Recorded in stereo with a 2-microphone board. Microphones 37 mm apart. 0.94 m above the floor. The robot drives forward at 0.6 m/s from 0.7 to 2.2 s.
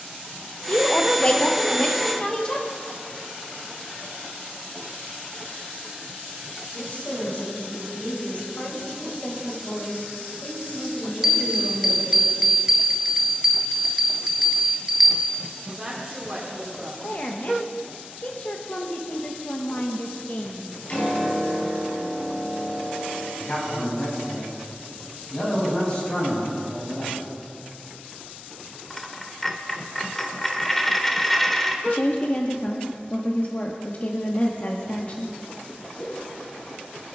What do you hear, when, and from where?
0.7 s a woman speaking: 35° left (ahead or behind), 1.1 m; by 2.7 s 20° left (ahead or behind), 1.8 m
6.7 s a woman speaking: 45° left (ahead or behind), 5.5 m
11.2 s a bell: 5° right (ahead or behind), 1.0 m
15.7 s a woman speaking: 10° right (ahead or behind), 3 m
17.0 s a woman speaking: 45° left (ahead or behind), 1.1 m
20.9 s a piano: 40° left (ahead or behind), 5.5 m
23.4 s a man speaking: 35° left (ahead or behind), 5 m
28.9 s a dropped coin: 5° left (ahead or behind), 1.1 m
31.9 s a woman speaking: 40° left (ahead or behind), 1.2 m
36.0 s a whoosh: 40° left (ahead or behind), 6.5 m